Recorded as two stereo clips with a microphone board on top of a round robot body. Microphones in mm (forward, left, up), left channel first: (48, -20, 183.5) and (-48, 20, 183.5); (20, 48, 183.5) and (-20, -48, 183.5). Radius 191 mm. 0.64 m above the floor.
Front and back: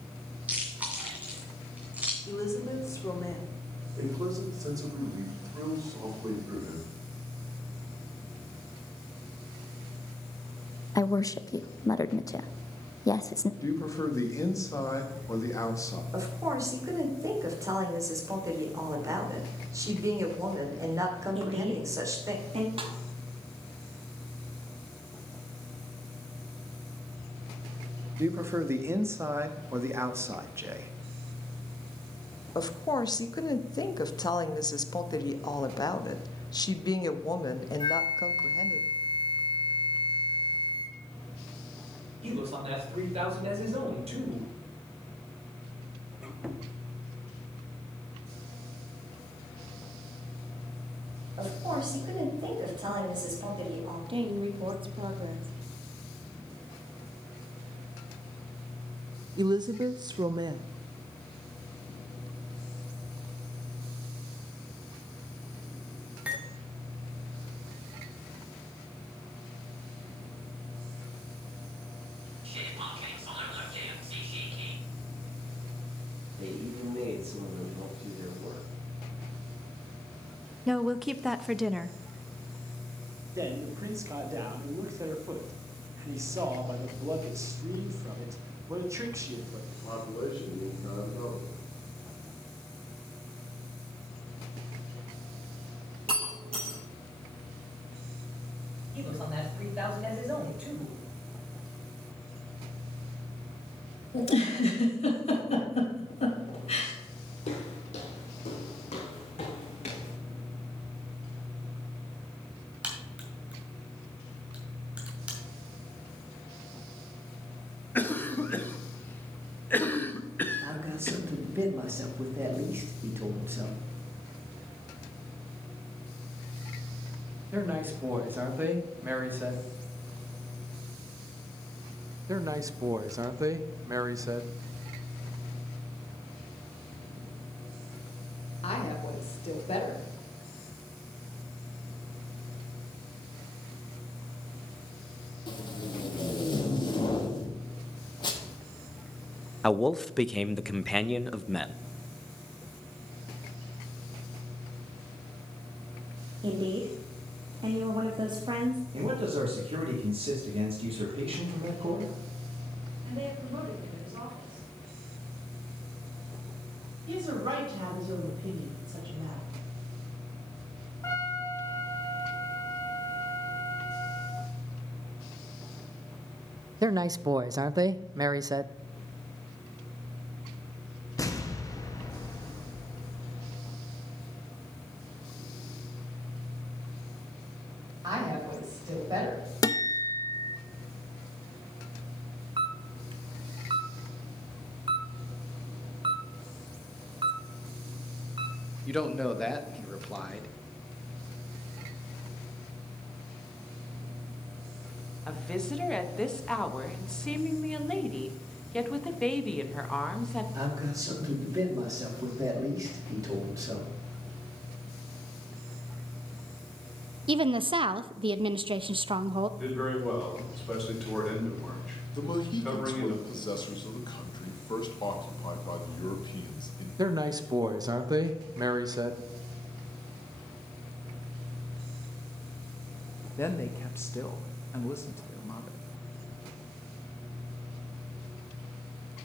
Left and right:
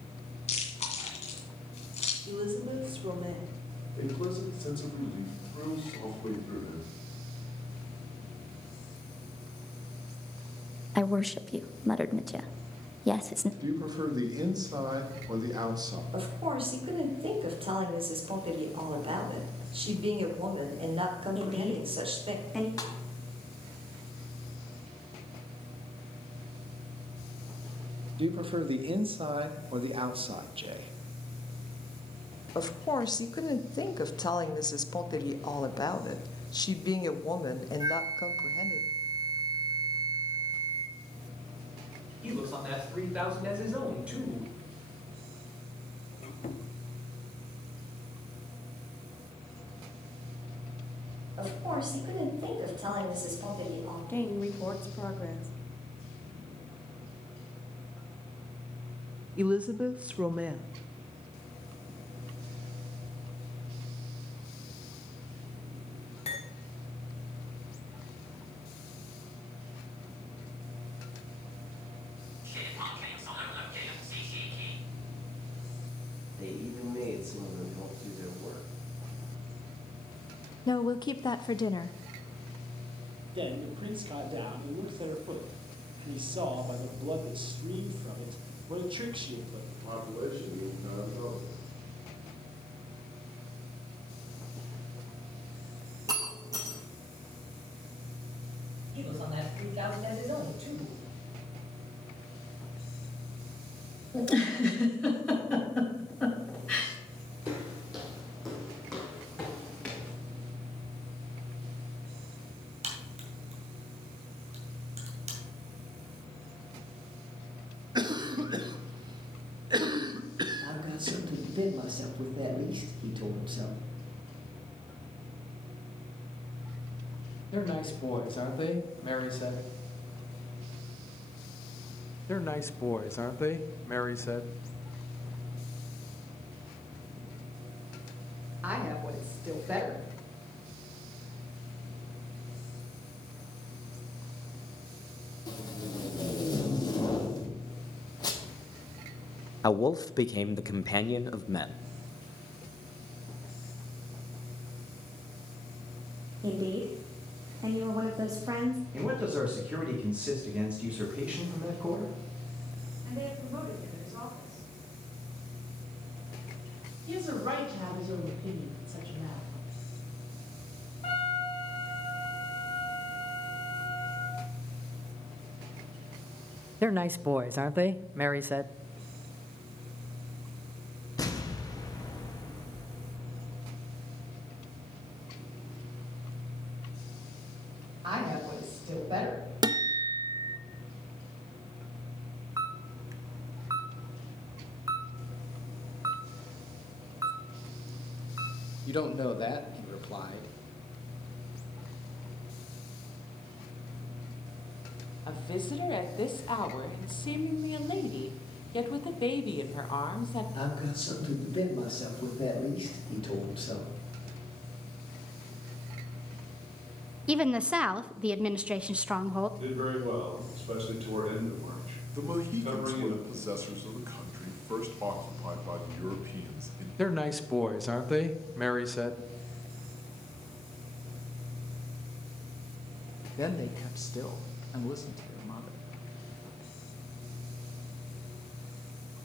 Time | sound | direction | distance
0.5 | chewing | 80° left | 2 m
2.3 | a woman speaking | 85° right | 2.5 m
4.0 | a man speaking | 100° left | 3 m
10.9 | a woman speaking | 25° right | 0.7 m
13.6 | a man speaking | 75° right | 1.7 m
16.1 | a woman speaking | 140° right | 2.5 m
21.4 | a woman speaking | 160° left | 1.4 m
22.8 | a snare drum | 125° left | 1.1 m
28.2 | a man speaking | 135° right | 1.0 m
32.5 | a woman speaking | 25° left | 0.9 m
37.8 | a flute | 60° right | 0.9 m
42.2 | a man speaking | 170° left | 4 m
46.1 | a squeak | 75° left | 0.7 m
51.4 | a woman speaking | 160° right | 4.5 m
54.1 | a woman speaking | 135° left | 1.4 m
59.4 | a woman speaking | 175° left | 0.5 m
66.3 | cutlery clinking | 80° left | 1.5 m
72.4 | whispering | straight behind | 3.5 m
76.4 | a man speaking | straight behind | 5 m
80.7 | a woman speaking | 70° left | 0.7 m
83.3 | a man speaking | 145° right | 1.8 m
89.7 | a man speaking | 70° right | 2.5 m
96.1 | breaking glass | 170° right | 4 m
98.9 | a man speaking | 120° right | 5 m
104.1 | a giggle | 10° right | 3.5 m
107.5 | footsteps | 35° right | 1.5 m
112.8 | a crack | 125° right | 2 m
118.0 | a cough | 85° right | 1.4 m
120.6 | a man speaking | 140° right | 2.0 m
127.5 | a man speaking | 90° left | 2 m
132.3 | a man speaking | 120° left | 0.8 m
138.6 | a woman speaking | 40° right | 2 m
145.5 | tape being pulled | 20° left | 1.9 m
149.6 | a man speaking | 65° left | 0.6 m
156.4 | a woman speaking | 165° right | 1.3 m
158.9 | a man speaking | 170° left | 2.5 m
163.1 | a woman speaking | 165° right | 3.5 m
167.1 | a woman speaking | 155° right | 3.5 m
171.0 | a trumpet | 40° left | 1.4 m
176.8 | a man speaking | 175° right | 0.5 m
181.2 | an explosion | 25° left | 1.5 m
188.0 | a woman speaking | 150° right | 5 m
189.6 | a guitar | 70° right | 0.7 m
192.6 | a camera shutter | 170° right | 1.0 m
198.9 | a man speaking | 60° left | 1.2 m
205.3 | a woman speaking | 60° left | 1.3 m
210.5 | a man speaking | 100° left | 4 m
217.3 | a woman speaking | 170° left | 0.7 m
219.6 | a man speaking | 110° right | 5 m
222.1 | a man speaking | 55° right | 1.9 m
227.0 | a man speaking | 160° left | 1.2 m
233.4 | a woman speaking | 30° left | 0.9 m